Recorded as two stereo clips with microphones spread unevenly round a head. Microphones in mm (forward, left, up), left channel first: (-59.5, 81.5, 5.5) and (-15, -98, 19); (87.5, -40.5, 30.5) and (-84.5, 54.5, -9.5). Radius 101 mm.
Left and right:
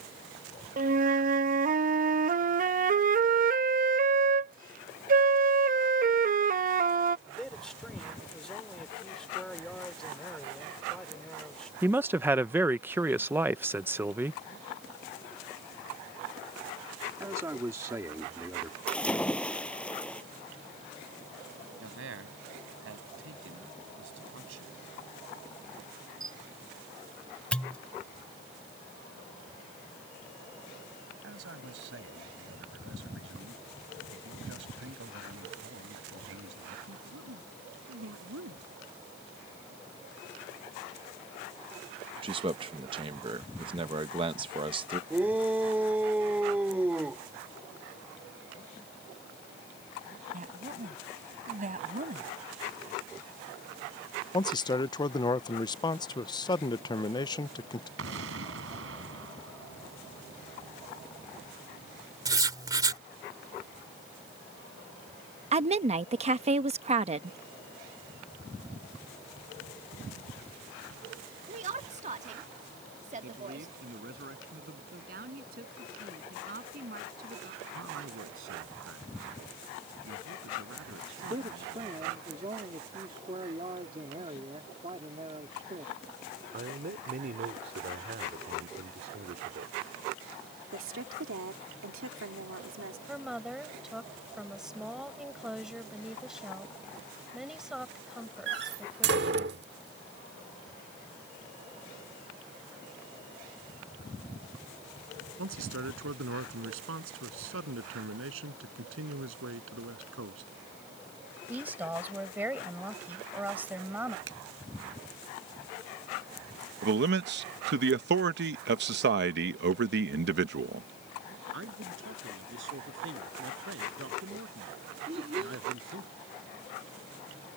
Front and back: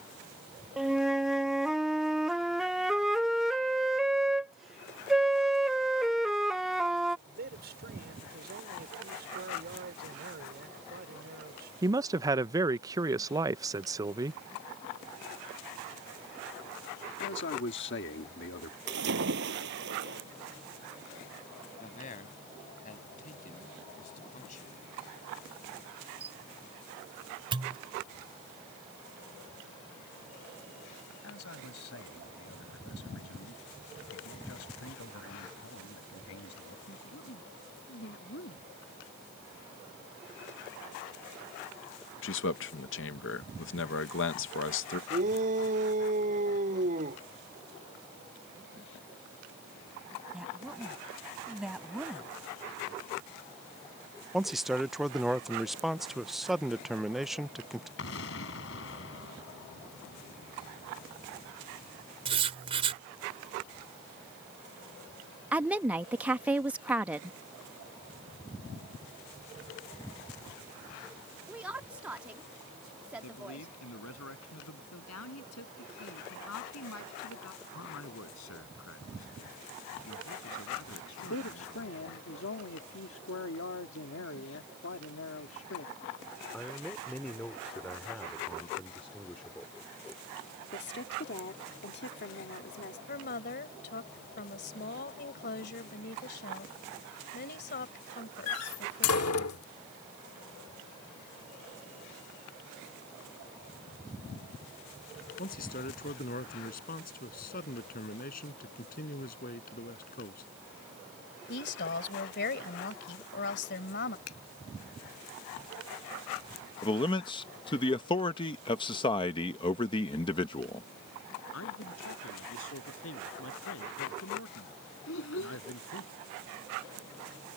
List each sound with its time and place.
0.8 s a flute: 120° right
7.3 s a man speaking: 170° right
11.8 s a man speaking: 155° right
17.2 s a man speaking: straight ahead
18.9 s a splash: 170° right
21.8 s a man speaking: 80° right
26.2 s a camera shutter: 145° right
27.5 s a pop: straight behind
31.2 s a man speaking: 45° right
36.9 s a woman speaking: 60° right
42.2 s a man speaking: 15° right
45.1 s a shout: 155° right
50.3 s a woman speaking: 120° right
54.3 s a man speaking: 90° left
58.0 s an explosion: 50° right
62.2 s writing: 145° right
65.5 s a woman speaking: 130° right
71.5 s a woman speaking: 125° right
73.2 s a man speaking: 30° right
74.9 s a woman speaking: 30° right
77.6 s a man speaking: 50° right
81.2 s a man speaking: 10° right
86.5 s a man speaking: 110° right
90.7 s a woman speaking: 65° right
93.1 s a woman speaking: 10° left
98.5 s a door slam: 35° right
105.4 s a man speaking: 75° right
111.5 s a woman speaking: 5° left
114.3 s a finger snap: 45° right
116.8 s a man speaking: 100° right
121.5 s a man speaking: 45° right
125.1 s a child speaking: 15° right